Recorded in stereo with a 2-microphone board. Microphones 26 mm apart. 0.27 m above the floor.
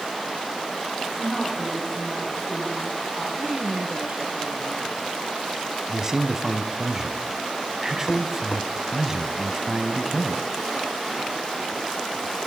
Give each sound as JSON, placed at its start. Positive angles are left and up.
{"t": 1.1, "sound": "a woman speaking", "side_deg": 40, "distance_m": 10.0}
{"t": 3.4, "sound": "a woman speaking", "side_deg": -50, "distance_m": 4.5}
{"t": 5.9, "sound": "a man speaking", "side_deg": -20, "distance_m": 1.9}